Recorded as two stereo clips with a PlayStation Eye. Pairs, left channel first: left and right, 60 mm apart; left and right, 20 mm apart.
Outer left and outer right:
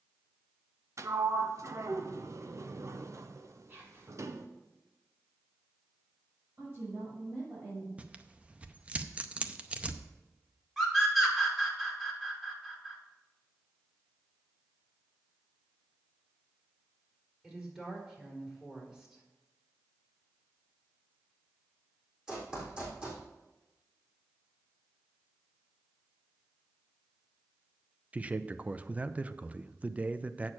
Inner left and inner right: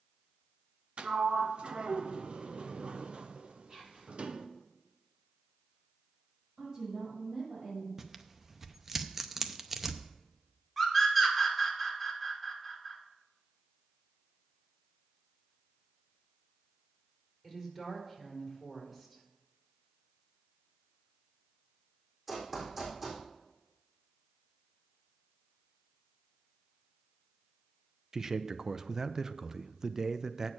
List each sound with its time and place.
1.0 s a sliding door: 55° right (ahead or behind), 0.7 m
3.7 s whispering: 35° right (ahead or behind), 3 m
6.6 s a woman speaking: 40° right (ahead or behind), 6 m
8.0 s tearing paper: 20° right (ahead or behind), 0.6 m
10.8 s a scream: 5° right (ahead or behind), 3 m
17.4 s a woman speaking: 15° right (ahead or behind), 4 m
22.3 s running footsteps: 10° right (ahead or behind), 3.5 m
28.1 s a man speaking: 25° right (ahead or behind), 0.5 m